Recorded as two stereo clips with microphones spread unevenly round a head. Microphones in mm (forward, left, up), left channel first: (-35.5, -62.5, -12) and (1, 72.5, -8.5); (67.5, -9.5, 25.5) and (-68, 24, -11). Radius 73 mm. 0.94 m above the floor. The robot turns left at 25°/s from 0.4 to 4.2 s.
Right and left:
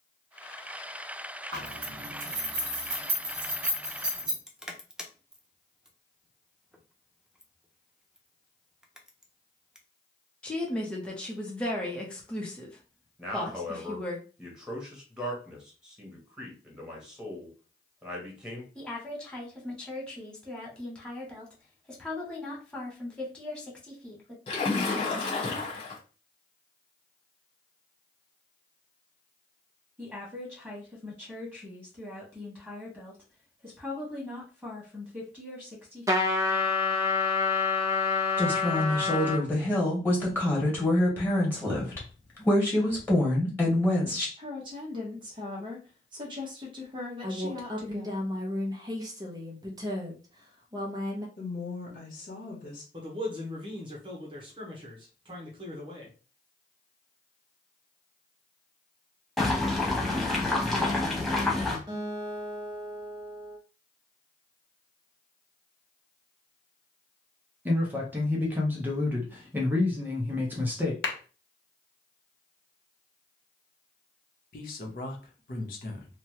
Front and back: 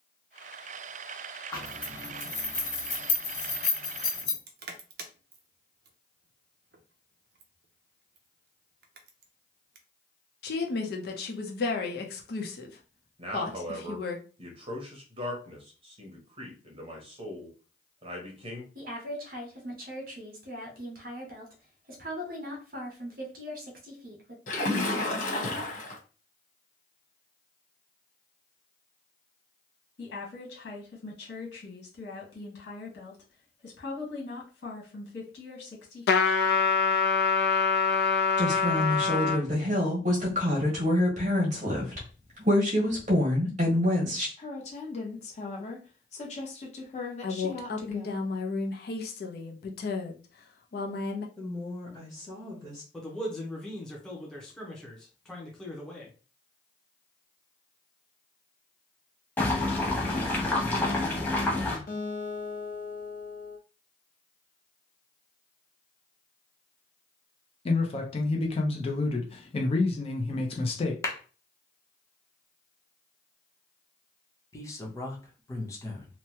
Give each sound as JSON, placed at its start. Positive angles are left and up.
{"t": 1.5, "sound": "a zipper", "azimuth_deg": 55, "distance_m": 1.6}
{"t": 4.5, "sound": "crushing", "azimuth_deg": 160, "distance_m": 0.6}
{"t": 10.4, "sound": "a woman speaking", "azimuth_deg": -25, "distance_m": 0.8}
{"t": 13.2, "sound": "a man speaking", "azimuth_deg": 160, "distance_m": 1.0}
{"t": 18.8, "sound": "a woman speaking", "azimuth_deg": 170, "distance_m": 1.2}
{"t": 24.5, "sound": "a splash", "azimuth_deg": -50, "distance_m": 1.1}
{"t": 30.0, "sound": "a woman speaking", "azimuth_deg": -5, "distance_m": 1.8}
{"t": 36.1, "sound": "a trumpet", "azimuth_deg": 5, "distance_m": 0.6}
{"t": 38.4, "sound": "a woman speaking", "azimuth_deg": 180, "distance_m": 1.4}
{"t": 44.4, "sound": "a woman speaking", "azimuth_deg": 25, "distance_m": 1.0}
{"t": 47.2, "sound": "a woman speaking", "azimuth_deg": 10, "distance_m": 0.7}
{"t": 51.4, "sound": "a woman speaking", "azimuth_deg": -90, "distance_m": 1.1}
{"t": 52.9, "sound": "a man speaking", "azimuth_deg": 90, "distance_m": 0.8}
{"t": 59.4, "sound": "boiling", "azimuth_deg": -15, "distance_m": 0.8}
{"t": 61.9, "sound": "a guitar", "azimuth_deg": 10, "distance_m": 0.9}
{"t": 67.7, "sound": "a man speaking", "azimuth_deg": 10, "distance_m": 0.7}
{"t": 71.0, "sound": "a clap", "azimuth_deg": -90, "distance_m": 0.8}
{"t": 74.5, "sound": "a man speaking", "azimuth_deg": -90, "distance_m": 0.9}